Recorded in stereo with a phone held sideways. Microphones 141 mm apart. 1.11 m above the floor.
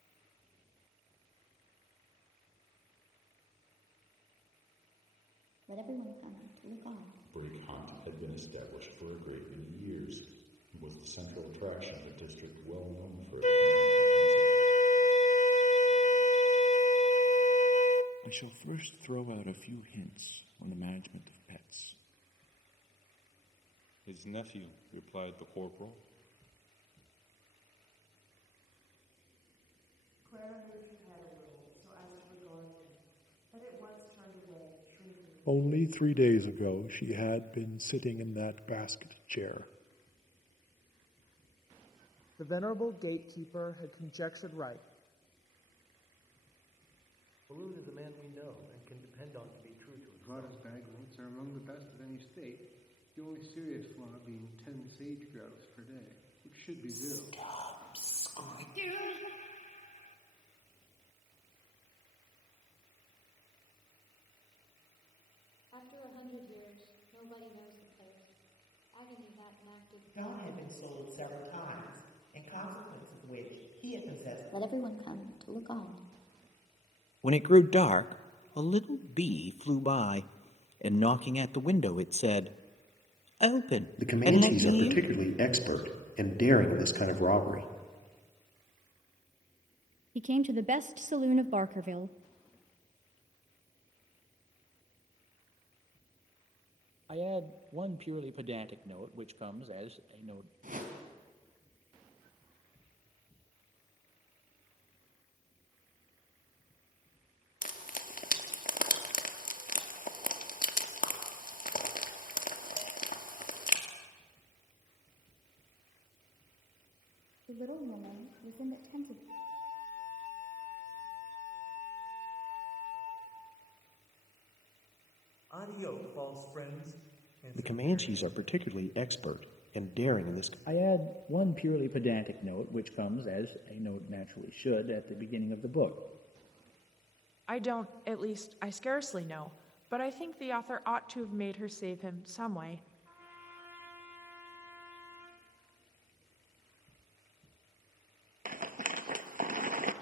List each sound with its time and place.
5.7 s a woman speaking: 55° right (ahead or behind), 2.5 m
7.2 s a man speaking: 55° right (ahead or behind), 4 m
13.4 s a flute: 55° left (ahead or behind), 0.9 m
18.2 s a man speaking: 65° left (ahead or behind), 0.9 m
24.1 s a man speaking: 55° left (ahead or behind), 1.2 m
30.2 s a woman speaking: 20° right (ahead or behind), 9 m
35.5 s a man speaking: 70° left (ahead or behind), 0.7 m
42.4 s a woman speaking: 25° left (ahead or behind), 0.6 m
47.5 s a man speaking: 15° right (ahead or behind), 3.5 m
50.2 s a man speaking: 10° left (ahead or behind), 2.5 m
56.9 s whispering: 45° left (ahead or behind), 3.5 m
58.8 s singing: 60° left (ahead or behind), 2 m
65.7 s a woman speaking: 35° left (ahead or behind), 4.5 m
70.2 s a woman speaking: 70° left (ahead or behind), 7.5 m
74.5 s a woman speaking: 35° left (ahead or behind), 2.5 m
77.2 s a man speaking: 50° left (ahead or behind), 0.6 m
84.0 s a man speaking: 80° left, 2.5 m
90.2 s a woman speaking: 65° right (ahead or behind), 0.9 m
97.1 s a man speaking: 50° right (ahead or behind), 0.9 m
100.6 s a whoosh: 70° right (ahead or behind), 4 m
107.6 s frying: 75° left (ahead or behind), 2 m
112.8 s dishes clattering: 35° left (ahead or behind), 5 m
117.5 s a woman speaking: 65° right (ahead or behind), 2.5 m
119.3 s a flute: 60° right (ahead or behind), 4 m
125.5 s a man speaking: 20° left (ahead or behind), 4 m
127.5 s a man speaking: 50° left (ahead or behind), 0.9 m
130.7 s a man speaking: 85° left, 0.6 m
137.5 s a woman speaking: 5° left (ahead or behind), 1.0 m
143.1 s a trumpet: 15° right (ahead or behind), 4 m
148.4 s a rattle: 70° right (ahead or behind), 1.3 m